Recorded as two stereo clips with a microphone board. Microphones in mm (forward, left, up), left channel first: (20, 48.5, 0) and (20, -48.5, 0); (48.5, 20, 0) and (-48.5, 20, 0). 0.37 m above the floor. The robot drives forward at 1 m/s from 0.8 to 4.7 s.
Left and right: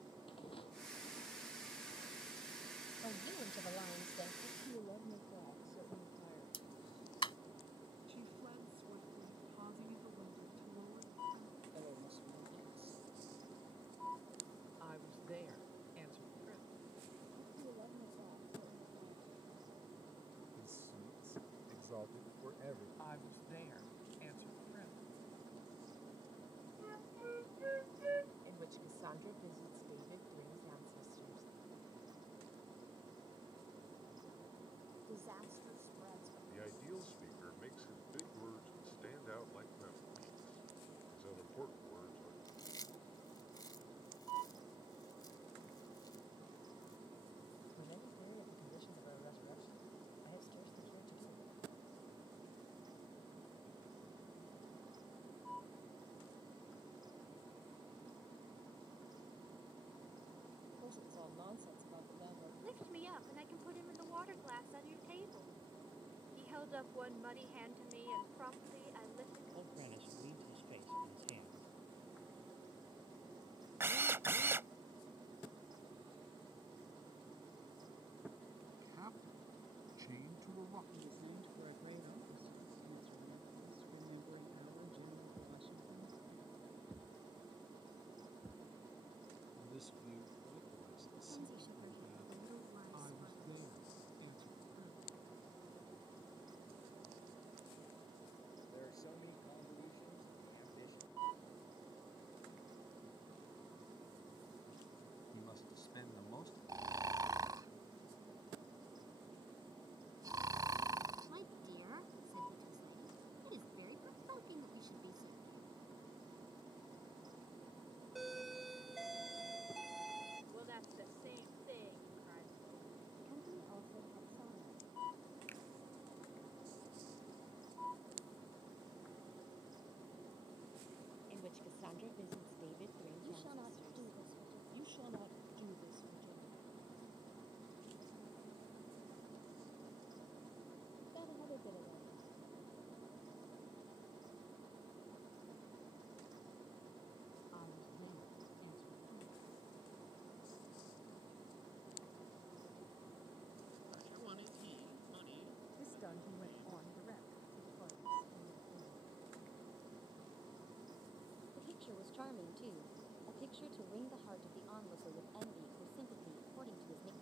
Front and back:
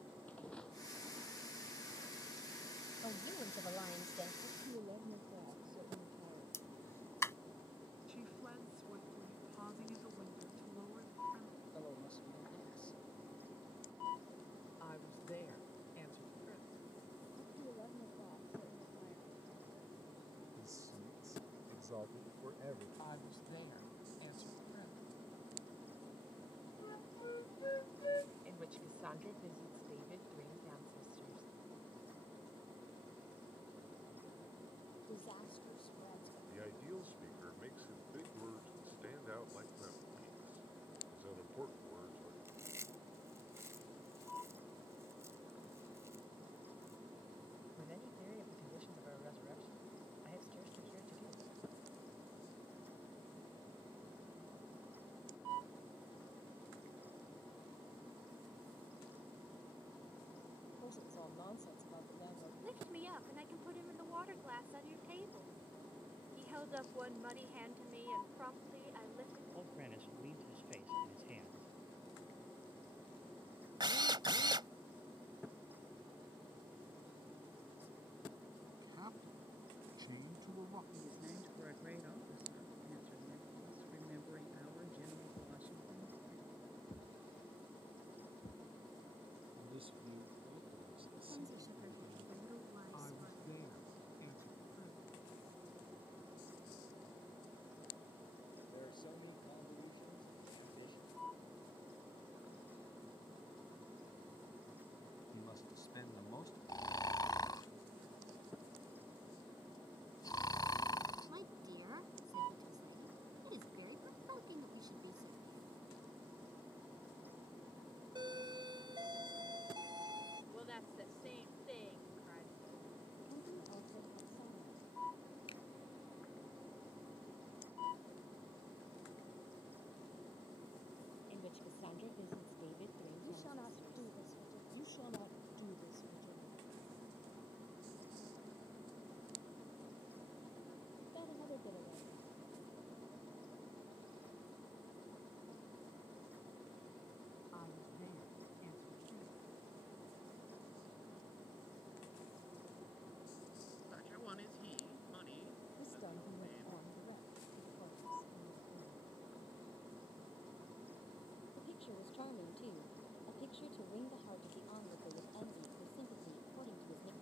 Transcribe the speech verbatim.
Oh, you went to the Lions Den. eleven o'clock, seven o'clock. She fled swiftly, pausing at the window to lower the curtain. That almost made yes. I was there, answered Chris. eleven o'clock, seven o'clock. His sweets, exalted forever. I was there, answered Chris. In which Cassandra visits David Green's ancestors. Disaster spreads. The ideal speaker makes his big words stand out like mountain peaks. His unimportant words are... With any theory of the conditions of our resurrection, I have scarcely cared to do it. Of course it's all nonsense about the landlord. Lift me up and I can put him in the water glass under your table. He held up one muddy hand to me and promptly I lifted... Old Prentice leaned his face in his hand. Captain, chained to a rock. He was named for a great officer, answered Nicholas, remembering our General Washington. This view opens the Sunset Shepherd had a little life I was there, answered There are so many convolutions and ambitions. He must spend the most of it. My dear, said the Toast Lady, it is very provoking that we should be so near. Well, that's the same thing, cried the company also had silence. In which Cassandra visits David Green's You shall not do this, Richard. You shall not do this, Richard. Got another bit of it. I was there, answered Richard. Such a one is he, money. This done, he went on direct to the parties in the corner. The picture was charming, too. A picture to wring the heart of the onlooker with envy or sympathy, according to his nickname.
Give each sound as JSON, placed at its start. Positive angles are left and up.
{"t": 0.3, "sound": "footsteps", "azimuth_deg": 70}
{"t": 3.0, "sound": "a woman speaking", "azimuth_deg": 45}
{"t": 4.4, "sound": "a woman speaking", "azimuth_deg": 145}
{"t": 6.5, "sound": "a pop", "azimuth_deg": 65}
{"t": 8.1, "sound": "a woman speaking", "azimuth_deg": -95}
{"t": 11.6, "sound": "a man speaking", "azimuth_deg": -80}
{"t": 14.8, "sound": "a woman speaking", "azimuth_deg": -30}
{"t": 17.4, "sound": "a woman speaking", "azimuth_deg": -65}
{"t": 20.6, "sound": "a man speaking", "azimuth_deg": -145}
{"t": 23.0, "sound": "a woman speaking", "azimuth_deg": 25}
{"t": 26.8, "sound": "a flute", "azimuth_deg": -25}
{"t": 28.4, "sound": "a woman speaking", "azimuth_deg": -110}
{"t": 35.1, "sound": "a woman speaking", "azimuth_deg": -25}
{"t": 36.5, "sound": "a man speaking", "azimuth_deg": 145}
{"t": 42.5, "sound": "chewing", "azimuth_deg": 125}
{"t": 47.8, "sound": "a man speaking", "azimuth_deg": 105}
{"t": 60.8, "sound": "a woman speaking", "azimuth_deg": -45}
{"t": 62.6, "sound": "a woman speaking", "azimuth_deg": -140}
{"t": 69.5, "sound": "a man speaking", "azimuth_deg": -105}
{"t": 73.8, "sound": "a drill", "azimuth_deg": -150}
{"t": 78.8, "sound": "a man speaking", "azimuth_deg": -140}
{"t": 80.9, "sound": "a woman speaking", "azimuth_deg": -105}
{"t": 85.4, "sound": "a thud", "azimuth_deg": 20}
{"t": 89.6, "sound": "a man speaking", "azimuth_deg": 180}
{"t": 91.3, "sound": "a woman speaking", "azimuth_deg": -130}
{"t": 92.9, "sound": "a woman speaking", "azimuth_deg": -55}
{"t": 98.7, "sound": "a man speaking", "azimuth_deg": 40}
{"t": 105.3, "sound": "a man speaking", "azimuth_deg": 50}
{"t": 106.7, "sound": "snoring", "azimuth_deg": -40}
{"t": 111.3, "sound": "a woman speaking", "azimuth_deg": -135}
{"t": 118.2, "sound": "a doorbell", "azimuth_deg": 180}
{"t": 120.5, "sound": "a woman speaking", "azimuth_deg": -75}
{"t": 123.2, "sound": "a woman speaking", "azimuth_deg": -15}
{"t": 125.5, "sound": "a finger snap", "azimuth_deg": 20}
{"t": 131.3, "sound": "a woman speaking", "azimuth_deg": 5}
{"t": 133.2, "sound": "a woman speaking", "azimuth_deg": -55}
{"t": 134.7, "sound": "a woman speaking", "azimuth_deg": -50}
{"t": 141.0, "sound": "a woman speaking", "azimuth_deg": 45}
{"t": 147.5, "sound": "a woman speaking", "azimuth_deg": 60}
{"t": 153.9, "sound": "a man speaking", "azimuth_deg": -75}
{"t": 155.8, "sound": "a woman speaking", "azimuth_deg": 20}
{"t": 161.6, "sound": "a woman speaking", "azimuth_deg": 5}